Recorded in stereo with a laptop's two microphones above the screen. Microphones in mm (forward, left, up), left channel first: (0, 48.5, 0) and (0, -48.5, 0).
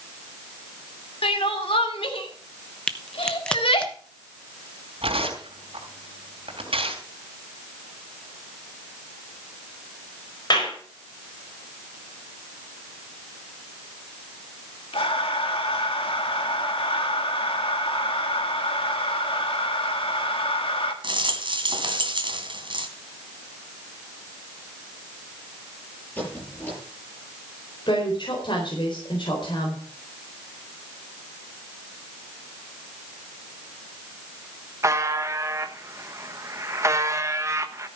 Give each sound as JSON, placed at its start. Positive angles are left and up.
{"t": 1.2, "sound": "crying", "side_deg": 75, "distance_m": 2.5}
{"t": 2.9, "sound": "a crack", "side_deg": 10, "distance_m": 0.9}
{"t": 5.0, "sound": "tearing paper", "side_deg": -85, "distance_m": 3.5}
{"t": 10.5, "sound": "a clap", "side_deg": 50, "distance_m": 4.5}
{"t": 14.9, "sound": "breathing", "side_deg": 75, "distance_m": 1.8}
{"t": 21.0, "sound": "a rattle", "side_deg": -60, "distance_m": 2.0}
{"t": 26.2, "sound": "a squeak", "side_deg": 20, "distance_m": 9.0}
{"t": 27.9, "sound": "a woman speaking", "side_deg": 55, "distance_m": 4.5}
{"t": 34.8, "sound": "a buzzer", "side_deg": -30, "distance_m": 1.2}